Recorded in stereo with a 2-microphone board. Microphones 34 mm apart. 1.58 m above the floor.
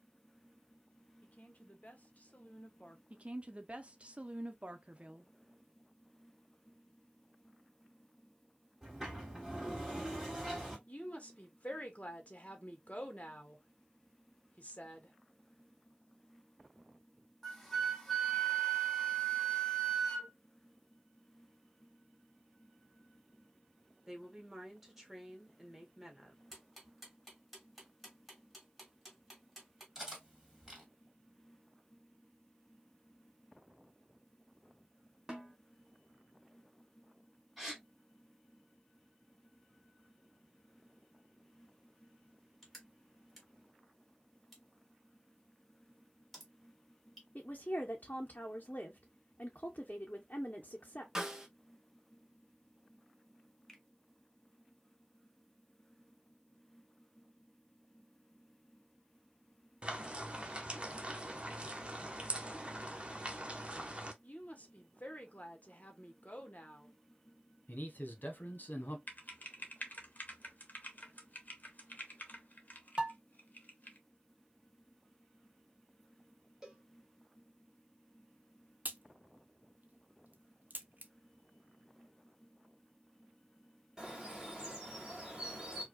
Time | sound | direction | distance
1.2 | a woman speaking | 50° left (ahead or behind) | 1.0 m
3.1 | a woman speaking | 40° right (ahead or behind) | 0.7 m
8.8 | a sliding door | 5° right (ahead or behind) | 1.8 m
10.9 | a woman speaking | 45° left (ahead or behind) | 1.2 m
17.4 | a flute | 10° left (ahead or behind) | 1.1 m
24.1 | a woman speaking | 10° right (ahead or behind) | 1.4 m
26.5 | ticking | centre (ahead or behind) | 2 m
29.9 | cutlery clinking | 15° right (ahead or behind) | 2 m
35.3 | a snare drum | 20° right (ahead or behind) | 1.5 m
37.6 | a gasp | 10° right (ahead or behind) | 2.5 m
42.6 | crushing | centre (ahead or behind) | 1.5 m
47.4 | a woman speaking | 60° left (ahead or behind) | 0.7 m
51.1 | a snare drum | 15° right (ahead or behind) | 0.7 m
53.7 | a finger snap | 15° left (ahead or behind) | 0.9 m
59.8 | frying | 35° right (ahead or behind) | 0.8 m
64.2 | a woman speaking | 50° left (ahead or behind) | 1.1 m
67.7 | a man speaking | 70° left (ahead or behind) | 1.1 m
69.1 | typing on a keyboard | 60° left (ahead or behind) | 0.9 m
73.0 | dishes clattering | 30° right (ahead or behind) | 0.9 m
76.6 | a cowbell | 20° right (ahead or behind) | 1.3 m
78.8 | a crack | 60° right (ahead or behind) | 0.6 m
84.0 | a bird | 20° right (ahead or behind) | 1.4 m